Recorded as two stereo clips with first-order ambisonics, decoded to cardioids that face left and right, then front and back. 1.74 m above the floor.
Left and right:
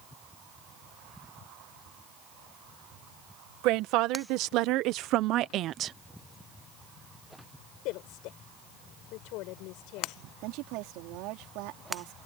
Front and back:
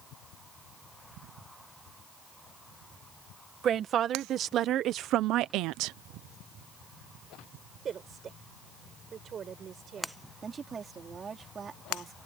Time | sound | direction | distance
3.6 | a woman speaking | 120° right | ?
7.8 | a woman speaking | 115° left | ?
10.4 | a woman speaking | 110° right | ?